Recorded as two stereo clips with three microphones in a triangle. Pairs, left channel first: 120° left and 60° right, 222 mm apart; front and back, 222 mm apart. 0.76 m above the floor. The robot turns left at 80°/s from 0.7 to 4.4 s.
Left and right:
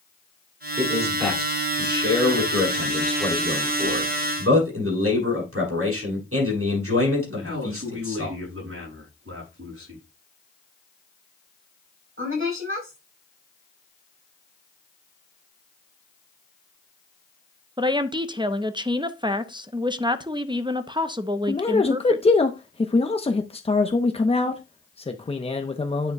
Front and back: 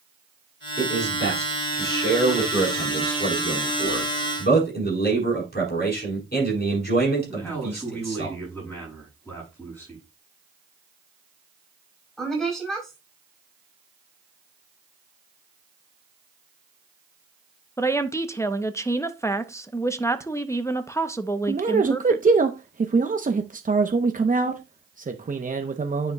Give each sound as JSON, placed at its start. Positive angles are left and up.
{"t": 0.8, "sound": "a man speaking", "azimuth_deg": -115, "distance_m": 6.5}
{"t": 7.3, "sound": "a man speaking", "azimuth_deg": -80, "distance_m": 6.5}
{"t": 12.2, "sound": "a woman speaking", "azimuth_deg": -90, "distance_m": 4.5}
{"t": 17.8, "sound": "a woman speaking", "azimuth_deg": -50, "distance_m": 0.6}
{"t": 21.5, "sound": "a man speaking", "azimuth_deg": 165, "distance_m": 0.7}